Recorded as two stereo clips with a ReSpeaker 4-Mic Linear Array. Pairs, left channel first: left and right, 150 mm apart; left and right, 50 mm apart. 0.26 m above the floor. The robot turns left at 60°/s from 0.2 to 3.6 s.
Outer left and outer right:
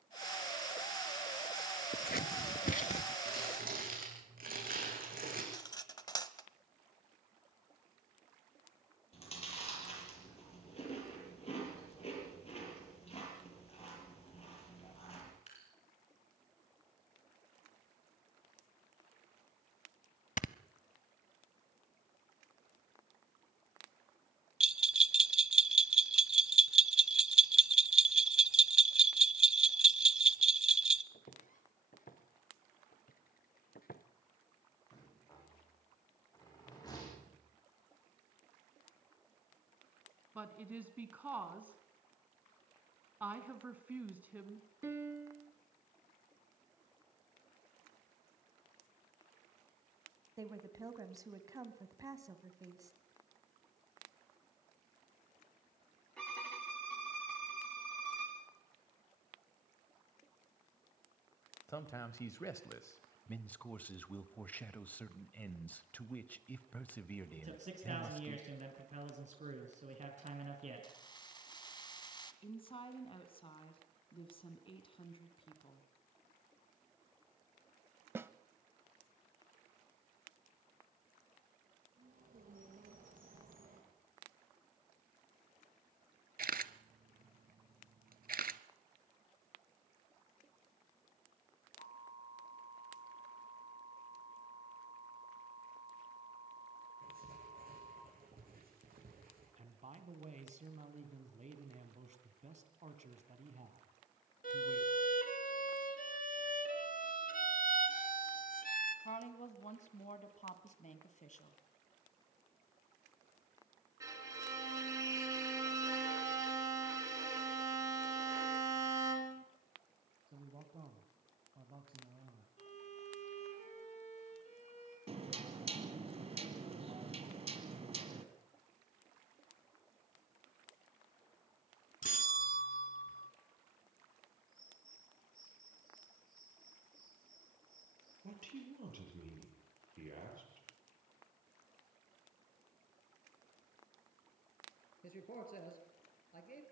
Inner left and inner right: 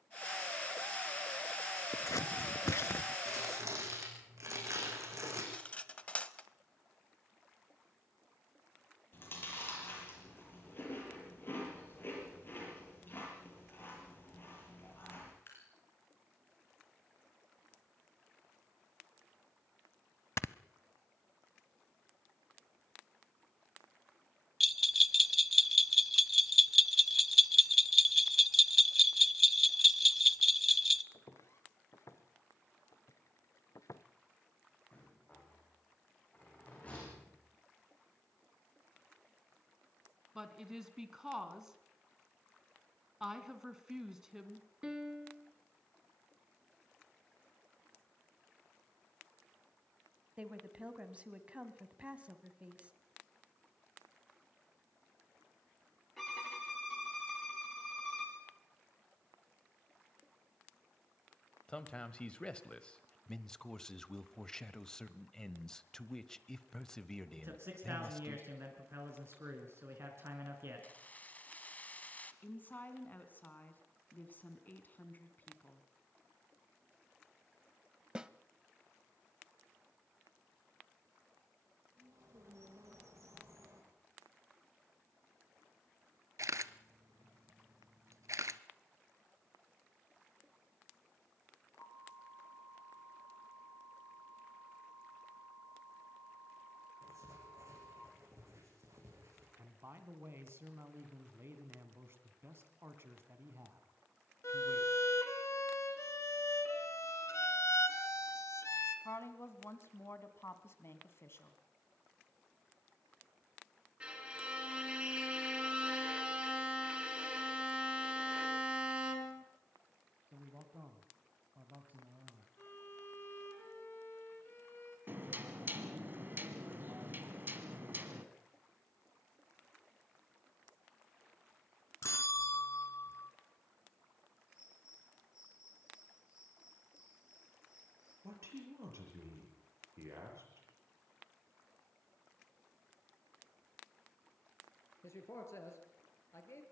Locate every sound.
1.9 s scissors: 70° left (ahead or behind), 0.5 m; by 3.1 s 35° left (ahead or behind), 0.5 m
3.2 s crumpling: 85° right, 7.5 m; by 5.4 s 75° right (ahead or behind), 7.5 m
5.5 s cutlery clinking: 25° left (ahead or behind), 0.8 m
9.1 s chewing: 45° left (ahead or behind), 7.5 m
15.5 s dripping: 45° left (ahead or behind), 9 m
20.4 s snoring: 60° left (ahead or behind), 0.6 m
24.6 s a bell: 5° right (ahead or behind), 0.6 m
31.1 s footsteps: 60° left (ahead or behind), 3 m; by 34.0 s 75° left (ahead or behind), 1.1 m
34.9 s a rattle: 25° left (ahead or behind), 8 m
40.4 s a woman speaking: 10° right (ahead or behind), 2.5 m
44.8 s a piano: 15° right (ahead or behind), 1.4 m
50.4 s a woman speaking: 25° right (ahead or behind), 1.8 m
56.2 s a violin: 5° left (ahead or behind), 6.5 m
61.7 s a man speaking: 20° left (ahead or behind), 1.0 m
63.3 s a man speaking: 10° left (ahead or behind), 0.9 m
67.4 s a man speaking: 55° right (ahead or behind), 3.5 m
70.8 s keys jangling: 30° left (ahead or behind), 1.3 m
72.4 s a woman speaking: 35° left (ahead or behind), 3 m
78.2 s a snare drum: 15° right (ahead or behind), 0.8 m
81.9 s a bird: 70° right (ahead or behind), 9.5 m
86.4 s a camera shutter: 80° right, 0.8 m
91.8 s an alarm: 55° left (ahead or behind), 8 m
97.0 s writing: 80° right, 7.5 m
99.6 s a man speaking: 50° right (ahead or behind), 2.5 m
104.4 s a violin: 70° left (ahead or behind), 1.9 m
109.0 s a woman speaking: 55° left (ahead or behind), 2 m
114.0 s a violin: 20° right (ahead or behind), 3.5 m
120.3 s a man speaking: 35° right (ahead or behind), 2 m
122.6 s a violin: 50° left (ahead or behind), 3.5 m
125.1 s knocking: 40° right (ahead or behind), 2 m
132.0 s a bell: 60° left (ahead or behind), 1.0 m
134.5 s a bird: 70° left (ahead or behind), 5 m
138.2 s a man speaking: 65° right (ahead or behind), 7.5 m
145.0 s a man speaking: 65° left (ahead or behind), 4.5 m